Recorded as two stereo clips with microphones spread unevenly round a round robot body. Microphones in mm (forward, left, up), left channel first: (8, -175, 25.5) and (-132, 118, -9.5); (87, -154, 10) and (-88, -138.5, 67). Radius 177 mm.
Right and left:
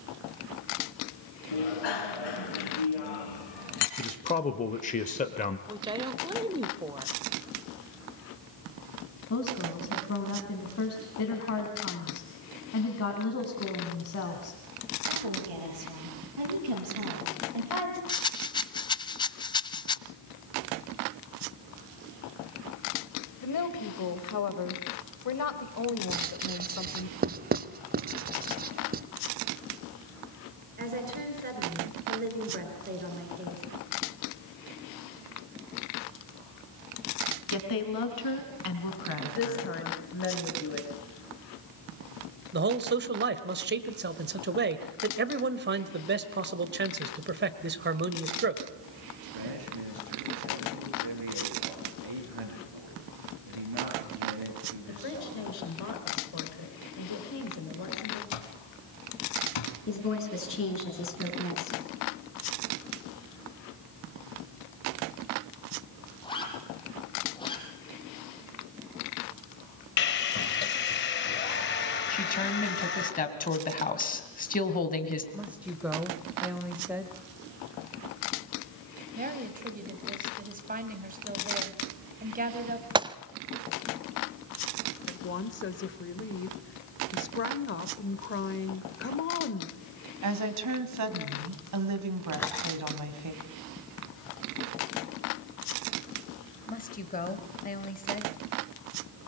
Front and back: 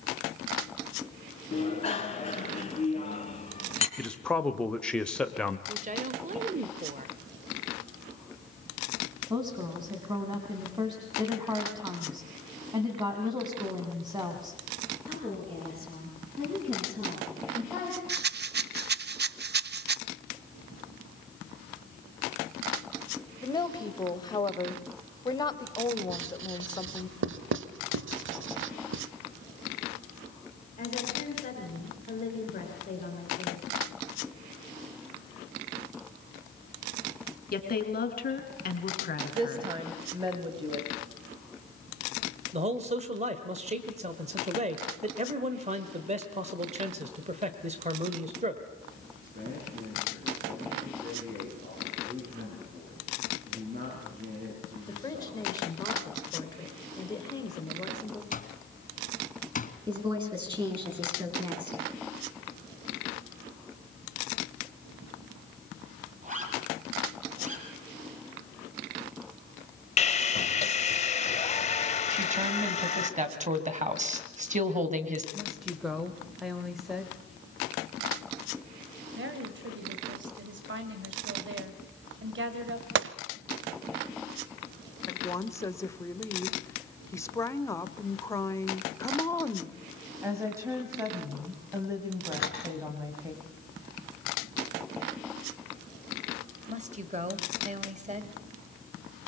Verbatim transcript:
It is probable that she has set down... Which I don't blame you for. Most girls had grown up in the first bitter hard times and had got little schooling themselves. Have a look at us, son. Now you can smile. And find some... The mill people, however, were not the only ones that learned something. As I turned seventy, a living breath played on my face. Yet they loved her and were proud of her. This time, men would do it. The whole social life must shape itself in such a way that everyone finds the best possible chances to perfect this harmonious growth. The French nation bought this portrait, and it hangs in the Luxembourg. His voice was changed as he spoke next. She turned and took a step toward the house, still holding his... Must you go? I only said. Mary attributed this to his finding her still there, and gathered up... At once, as if relieved, he sprang up and crying, "Come on!" As I turned suddenly, a living breath played on my face. Must you go? I only said.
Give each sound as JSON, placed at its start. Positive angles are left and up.
{"t": 1.5, "sound": "a bicycle bell", "azimuth_deg": -55, "distance_m": 3.0}
{"t": 4.0, "sound": "a man speaking", "azimuth_deg": -15, "distance_m": 0.9}
{"t": 5.7, "sound": "a woman speaking", "azimuth_deg": 155, "distance_m": 0.9}
{"t": 9.3, "sound": "a woman speaking", "azimuth_deg": -110, "distance_m": 3.0}
{"t": 15.1, "sound": "a woman speaking", "azimuth_deg": 100, "distance_m": 6.0}
{"t": 18.1, "sound": "a rattle", "azimuth_deg": -145, "distance_m": 0.5}
{"t": 23.4, "sound": "a woman speaking", "azimuth_deg": -40, "distance_m": 1.9}
{"t": 26.1, "sound": "writing", "azimuth_deg": 170, "distance_m": 0.7}
{"t": 30.8, "sound": "a woman speaking", "azimuth_deg": 50, "distance_m": 4.0}
{"t": 37.5, "sound": "a woman speaking", "azimuth_deg": -25, "distance_m": 3.5}
{"t": 39.4, "sound": "a woman speaking", "azimuth_deg": -115, "distance_m": 2.5}
{"t": 42.5, "sound": "a man speaking", "azimuth_deg": 115, "distance_m": 1.1}
{"t": 49.2, "sound": "a man speaking", "azimuth_deg": 110, "distance_m": 5.5}
{"t": 54.9, "sound": "a woman speaking", "azimuth_deg": -70, "distance_m": 4.5}
{"t": 58.3, "sound": "an alarm clock", "azimuth_deg": -45, "distance_m": 1.5}
{"t": 59.9, "sound": "a woman speaking", "azimuth_deg": -115, "distance_m": 4.5}
{"t": 66.2, "sound": "a zipper", "azimuth_deg": -140, "distance_m": 4.0}
{"t": 70.0, "sound": "sawing", "azimuth_deg": -5, "distance_m": 1.0}
{"t": 72.1, "sound": "a woman speaking", "azimuth_deg": -130, "distance_m": 2.0}
{"t": 75.3, "sound": "a woman speaking", "azimuth_deg": 45, "distance_m": 1.1}
{"t": 79.2, "sound": "a woman speaking", "azimuth_deg": 170, "distance_m": 2.0}
{"t": 83.0, "sound": "a gunshot", "azimuth_deg": -170, "distance_m": 0.6}
{"t": 85.1, "sound": "a woman speaking", "azimuth_deg": -25, "distance_m": 1.0}
{"t": 90.2, "sound": "a woman speaking", "azimuth_deg": 90, "distance_m": 1.9}
{"t": 92.3, "sound": "a door slam", "azimuth_deg": 20, "distance_m": 2.5}
{"t": 96.7, "sound": "a woman speaking", "azimuth_deg": -130, "distance_m": 1.9}